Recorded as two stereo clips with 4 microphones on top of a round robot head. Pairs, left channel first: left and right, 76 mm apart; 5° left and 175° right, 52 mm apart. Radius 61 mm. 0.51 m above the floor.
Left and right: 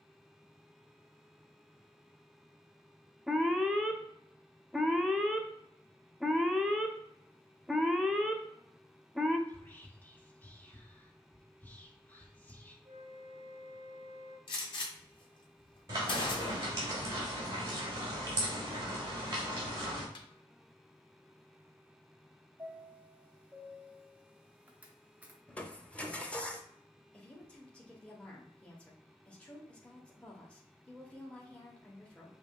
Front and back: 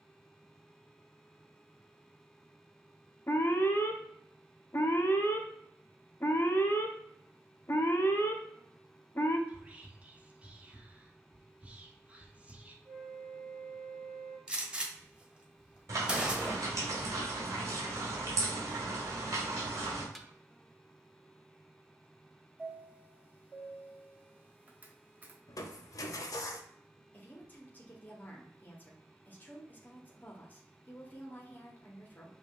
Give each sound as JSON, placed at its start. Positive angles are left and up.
{"t": 3.3, "sound": "an alarm", "azimuth_deg": 0, "distance_m": 0.7}
{"t": 9.5, "sound": "whispering", "azimuth_deg": 140, "distance_m": 1.1}
{"t": 12.8, "sound": "a flute", "azimuth_deg": -140, "distance_m": 1.4}
{"t": 14.5, "sound": "a gunshot", "azimuth_deg": 110, "distance_m": 1.4}
{"t": 15.9, "sound": "frying", "azimuth_deg": -145, "distance_m": 1.6}
{"t": 20.1, "sound": "a snare drum", "azimuth_deg": 95, "distance_m": 0.7}
{"t": 22.6, "sound": "a chime", "azimuth_deg": -145, "distance_m": 0.8}
{"t": 25.5, "sound": "crushing", "azimuth_deg": 15, "distance_m": 0.6}
{"t": 27.1, "sound": "a woman speaking", "azimuth_deg": 25, "distance_m": 0.9}